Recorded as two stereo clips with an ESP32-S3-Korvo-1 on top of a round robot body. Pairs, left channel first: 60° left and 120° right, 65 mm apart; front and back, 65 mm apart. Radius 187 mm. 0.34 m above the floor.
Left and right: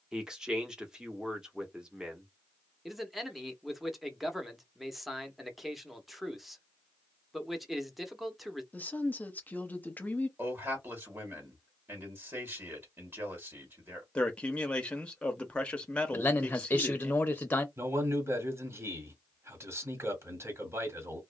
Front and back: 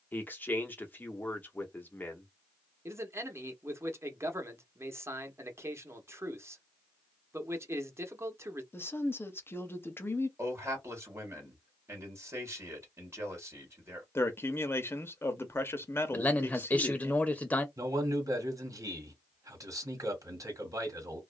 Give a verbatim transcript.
He exchanged a few words with his men. It is an enemy with which a government may sign an occasional truce, but which it is difficult to re- The sunsets gilded the dreamy... O hapless women, and insatiate in jealousy to their... Their accumulations of the precious metal... Lenin has issued an order to dine... No one knew better than he how to sneak up and take a bite at all...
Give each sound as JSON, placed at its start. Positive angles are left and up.
{"t": 0.1, "sound": "a man speaking", "azimuth_deg": -45, "distance_m": 1.2}
{"t": 2.9, "sound": "a man speaking", "azimuth_deg": 155, "distance_m": 1.1}
{"t": 8.7, "sound": "a woman speaking", "azimuth_deg": 15, "distance_m": 1.0}
{"t": 10.4, "sound": "a man speaking", "azimuth_deg": -155, "distance_m": 1.9}
{"t": 14.2, "sound": "a man speaking", "azimuth_deg": 0, "distance_m": 0.9}
{"t": 16.1, "sound": "a man speaking", "azimuth_deg": 40, "distance_m": 0.9}
{"t": 17.8, "sound": "a man speaking", "azimuth_deg": -160, "distance_m": 1.7}